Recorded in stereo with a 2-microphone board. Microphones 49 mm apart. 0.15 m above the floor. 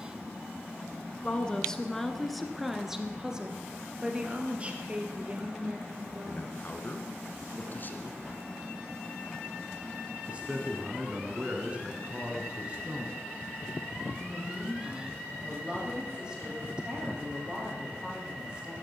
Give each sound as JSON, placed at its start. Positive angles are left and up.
{"t": 1.2, "sound": "a woman speaking", "side_deg": 20, "distance_m": 1.5}
{"t": 6.2, "sound": "a man speaking", "side_deg": 40, "distance_m": 1.9}
{"t": 10.3, "sound": "a man speaking", "side_deg": -25, "distance_m": 1.3}
{"t": 14.2, "sound": "a woman speaking", "side_deg": -15, "distance_m": 6.0}